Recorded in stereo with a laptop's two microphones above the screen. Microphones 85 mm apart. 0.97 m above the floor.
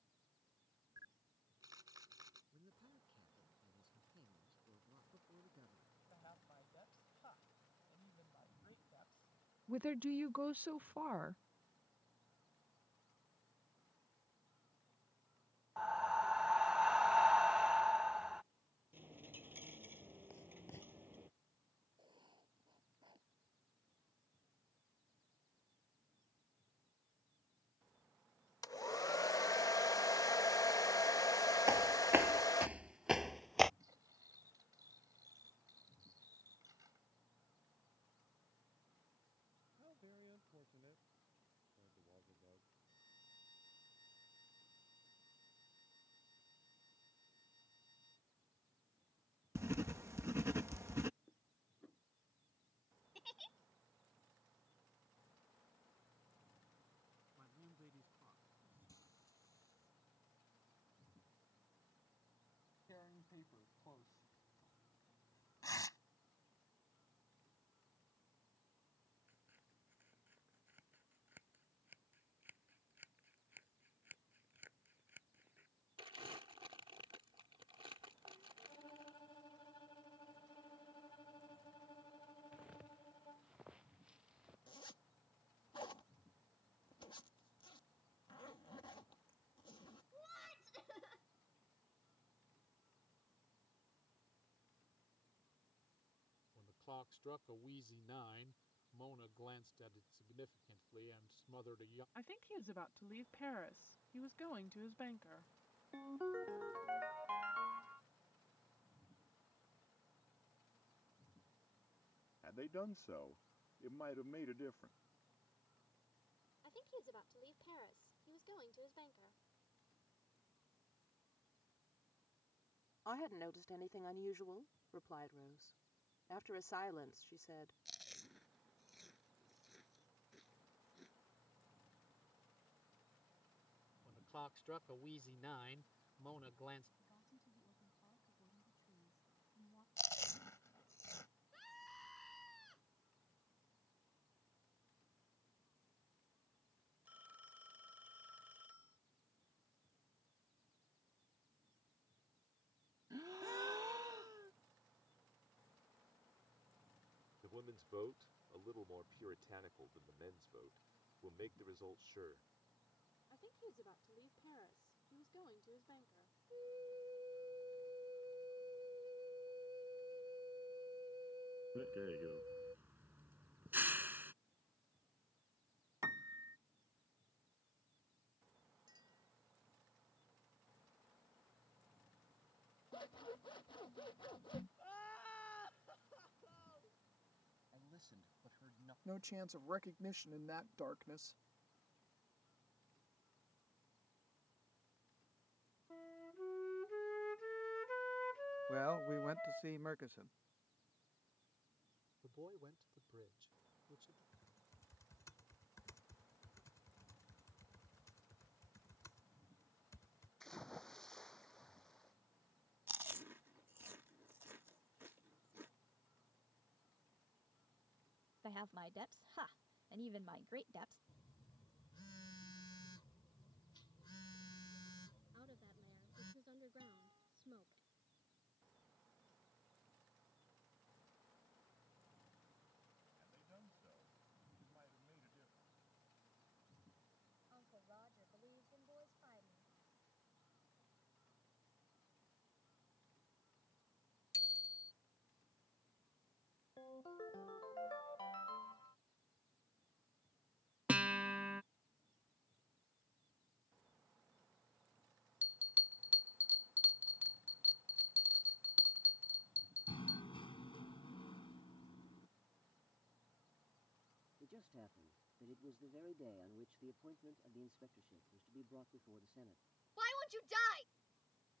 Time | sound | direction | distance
1.0 | a camera shutter | 45° right (ahead or behind) | ?
2.5 | a man speaking | 80° right | ?
6.1 | a woman speaking | 80° left | ?
9.7 | a woman speaking | 20° right (ahead or behind) | ?
15.8 | breathing | 10° right (ahead or behind) | ?
18.9 | a dropped coin | 25° right (ahead or behind) | ?
20.3 | writing | 30° left (ahead or behind) | ?
22.0 | writing | 70° right (ahead or behind) | ?
28.6 | a hair dryer | 45° left (ahead or behind) | ?
31.7 | footsteps | 40° right (ahead or behind) | ?
33.8 | cutlery clinking | 45° right (ahead or behind) | ?
39.8 | a man speaking | 85° right | ?
42.9 | a violin | 65° left (ahead or behind) | ?
49.5 | writing | 35° right (ahead or behind) | ?
51.3 | dishes clattering | 10° left (ahead or behind) | ?
53.1 | a giggle | centre (ahead or behind) | ?
57.4 | a man speaking | 20° right (ahead or behind) | ?
58.9 | frying | 40° left (ahead or behind) | ?
62.9 | tearing paper | 45° left (ahead or behind) | ?
69.3 | scissors | 20° right (ahead or behind) | ?
76.0 | crumpling | 85° right | ?
78.7 | a violin | 80° left | ?
82.5 | footsteps | 15° right (ahead or behind) | ?
84.7 | a zipper | 70° left (ahead or behind) | ?
90.1 | laughter | centre (ahead or behind) | ?
96.5 | a man speaking | 85° left | ?
102.2 | a woman speaking | 25° left (ahead or behind) | ?
105.9 | a ringtone | 20° right (ahead or behind) | ?
112.4 | a man speaking | 35° left (ahead or behind) | ?
116.6 | a woman speaking | 75° left (ahead or behind) | ?
123.0 | a woman speaking | 40° left (ahead or behind) | ?
127.8 | chewing | centre (ahead or behind) | ?
134.1 | a man speaking | 15° left (ahead or behind) | ?
137.0 | a woman speaking | 40° left (ahead or behind) | ?
140.0 | chewing | 35° left (ahead or behind) | ?
141.5 | a scream | 5° left (ahead or behind) | ?
147.1 | a phone ringing | 20° right (ahead or behind) | ?
153.1 | a gasp | 45° right (ahead or behind) | ?
157.4 | a man speaking | 65° right (ahead or behind) | ?
163.3 | a woman speaking | 65° left (ahead or behind) | ?
166.5 | a flute | 75° right (ahead or behind) | ?
171.8 | a rattle | 20° right (ahead or behind) | ?
176.0 | a piano | 35° right (ahead or behind) | ?
178.9 | a clink | 55° right (ahead or behind) | ?
182.9 | scissors | 70° left (ahead or behind) | ?
184.8 | crying | 20° left (ahead or behind) | ?
187.7 | a man speaking | 60° right (ahead or behind) | ?
189.1 | a woman speaking | 40° right (ahead or behind) | ?
195.9 | a flute | 10° left (ahead or behind) | ?
198.7 | a man speaking | 20° right (ahead or behind) | ?
202.2 | a man speaking | 75° right (ahead or behind) | ?
204.3 | typing on a keyboard | 40° left (ahead or behind) | ?
210.4 | a splash | 5° left (ahead or behind) | ?
212.9 | chewing | 25° right (ahead or behind) | ?
218.4 | a woman speaking | 60° right (ahead or behind) | ?
221.1 | a phone buzzing | 65° left (ahead or behind) | ?
225.3 | a woman speaking | 70° right (ahead or behind) | ?
226.8 | a guitar | 90° right | ?
233.2 | a man speaking | 25° right (ahead or behind) | ?
237.5 | a woman speaking | 40° right (ahead or behind) | ?
244.3 | a bicycle bell | 45° left (ahead or behind) | ?
246.8 | a ringtone | 70° left (ahead or behind) | ?
250.9 | a guitar | 15° right (ahead or behind) | ?
255.4 | a bell | 20° right (ahead or behind) | ?
259.9 | knocking | 85° left | ?
264.4 | a man speaking | 15° right (ahead or behind) | ?
270.0 | a shout | centre (ahead or behind) | ?